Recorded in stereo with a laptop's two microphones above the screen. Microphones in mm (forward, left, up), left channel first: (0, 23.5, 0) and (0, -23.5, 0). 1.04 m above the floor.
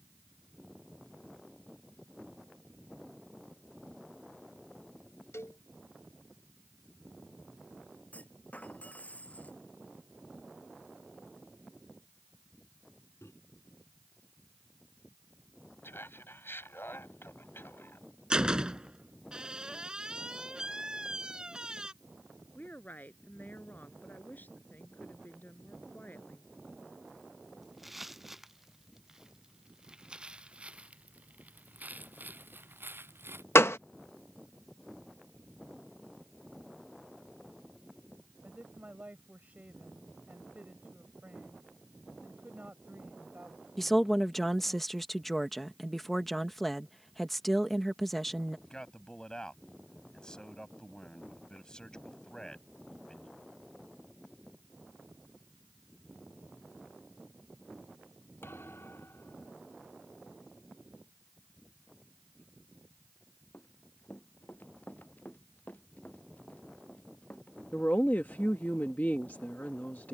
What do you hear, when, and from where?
5.3 s a cowbell: 75° left (ahead or behind)
8.1 s a clunk: 35° left (ahead or behind)
13.2 s a microwave: 75° left (ahead or behind)
15.8 s laughter: 55° left (ahead or behind)
18.3 s a door slam: 20° right (ahead or behind)
22.6 s a woman speaking: 40° left (ahead or behind)
27.6 s footsteps: 5° right (ahead or behind); by 33.5 s 60° right (ahead or behind)
33.5 s a gunshot: 65° left (ahead or behind)
38.4 s a woman speaking: 35° right (ahead or behind)
43.8 s a woman speaking: 5° left (ahead or behind)
48.7 s a man speaking: 15° left (ahead or behind)
58.4 s a thud: 55° left (ahead or behind)
63.5 s running footsteps: 45° left (ahead or behind); by 67.6 s 30° left (ahead or behind)
67.7 s a woman speaking: 40° left (ahead or behind)